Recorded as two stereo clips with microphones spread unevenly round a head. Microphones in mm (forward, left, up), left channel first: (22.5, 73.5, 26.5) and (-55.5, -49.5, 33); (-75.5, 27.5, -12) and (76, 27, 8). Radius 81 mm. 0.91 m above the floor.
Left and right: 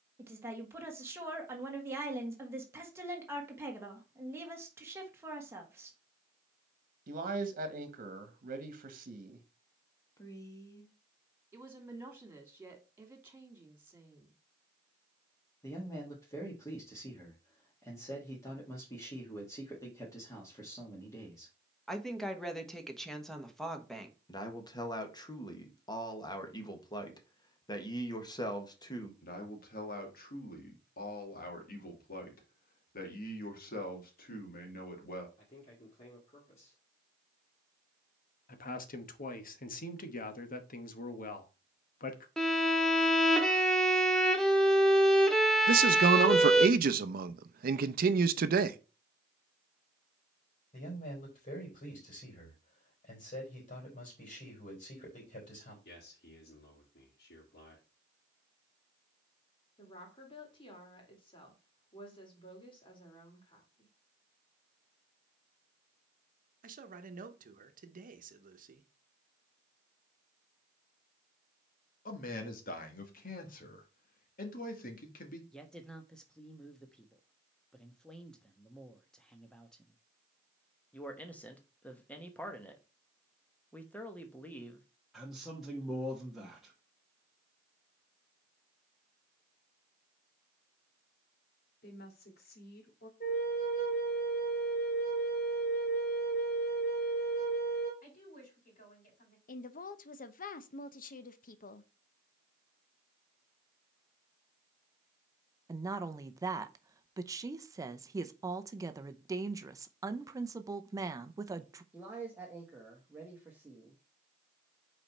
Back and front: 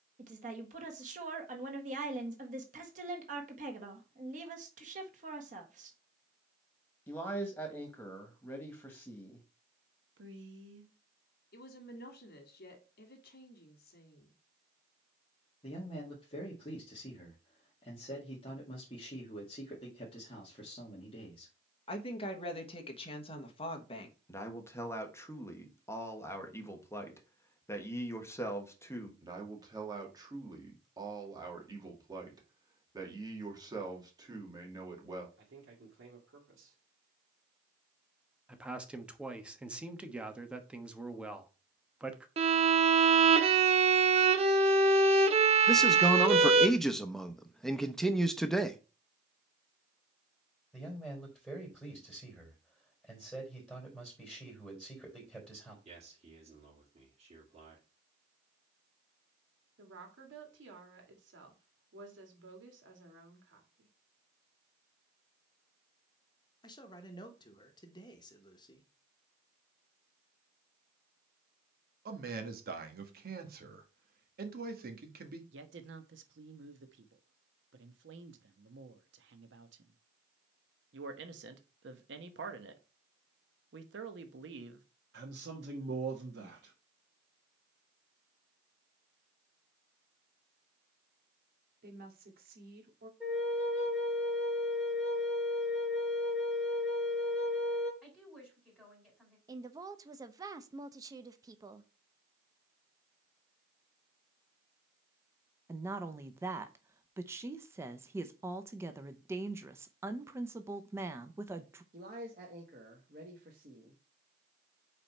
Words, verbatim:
It is that you put us ashore on one of the islands of this pestilent archipelago, and leave us to shift for ourselves. He lies at anchor, ready for sea. Breathe. It was a monotonous yet ever-changing scene. The young man looked very pleased to see her, and said he thought it must be she who had secretly kept his house for so many days. I think I'd rather take a chance on the fog bank. And I will tell out truly all our evil plight, that ye yourselves too. And I will tell out truly all our evil plight, that ye yourselves too may know it well. I think I can claim a purpose. I passed him twice and seemed to gather that things were well. But this has gone on for ages among them, and continues today. The young man looked very pleased to see her, and said he thought it must be she who had secretly kept his house. Yes, he is in love with me, she replied. The Rockerbilt tiara itself was as bogus as our own coffee. I shall write a note to her today, said Lucy. A man is dying of cancer, and do I think it can be... Yet did not this plea move the people, but inflamed them the more to hang about him. You are innocent of any part in it. We thoroughly believe... And something more than that. They must succeed or... I do wish we could go and get something. In the vault was a vast multitude of people. And not only that, but she says he is altogether a dangerous, unprincipled man with a... He lies at anchor, ready for sea.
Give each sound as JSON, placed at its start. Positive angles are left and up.
{"t": 0.2, "sound": "a woman speaking", "azimuth_deg": -45, "distance_m": 1.5}
{"t": 7.1, "sound": "a man speaking", "azimuth_deg": -105, "distance_m": 1.4}
{"t": 10.2, "sound": "a woman speaking", "azimuth_deg": -10, "distance_m": 1.8}
{"t": 11.5, "sound": "a woman speaking", "azimuth_deg": 160, "distance_m": 2.5}
{"t": 15.6, "sound": "a man speaking", "azimuth_deg": 125, "distance_m": 1.8}
{"t": 21.9, "sound": "a woman speaking", "azimuth_deg": 145, "distance_m": 1.3}
{"t": 24.3, "sound": "a man speaking", "azimuth_deg": 115, "distance_m": 1.5}
{"t": 29.2, "sound": "a man speaking", "azimuth_deg": 70, "distance_m": 2.5}
{"t": 35.4, "sound": "a man speaking", "azimuth_deg": 10, "distance_m": 1.9}
{"t": 38.5, "sound": "a man speaking", "azimuth_deg": 85, "distance_m": 1.0}
{"t": 42.4, "sound": "a violin", "azimuth_deg": -30, "distance_m": 0.7}
{"t": 45.7, "sound": "a man speaking", "azimuth_deg": -95, "distance_m": 0.6}
{"t": 50.7, "sound": "a man speaking", "azimuth_deg": 95, "distance_m": 3.5}
{"t": 55.9, "sound": "a man speaking", "azimuth_deg": 50, "distance_m": 2.5}
{"t": 59.8, "sound": "a woman speaking", "azimuth_deg": 0, "distance_m": 2.5}
{"t": 66.6, "sound": "a man speaking", "azimuth_deg": -125, "distance_m": 1.0}
{"t": 72.0, "sound": "a man speaking", "azimuth_deg": 30, "distance_m": 1.5}
{"t": 75.5, "sound": "a man speaking", "azimuth_deg": -25, "distance_m": 1.0}
{"t": 80.9, "sound": "a man speaking", "azimuth_deg": -20, "distance_m": 1.1}
{"t": 85.1, "sound": "a man speaking", "azimuth_deg": -30, "distance_m": 1.3}
{"t": 91.8, "sound": "a woman speaking", "azimuth_deg": 30, "distance_m": 1.9}
{"t": 93.2, "sound": "a flute", "azimuth_deg": 85, "distance_m": 3.5}
{"t": 98.0, "sound": "a woman speaking", "azimuth_deg": 90, "distance_m": 3.5}
{"t": 99.5, "sound": "a woman speaking", "azimuth_deg": 70, "distance_m": 0.7}
{"t": 105.7, "sound": "a woman speaking", "azimuth_deg": -75, "distance_m": 0.6}
{"t": 111.9, "sound": "a man speaking", "azimuth_deg": -45, "distance_m": 1.3}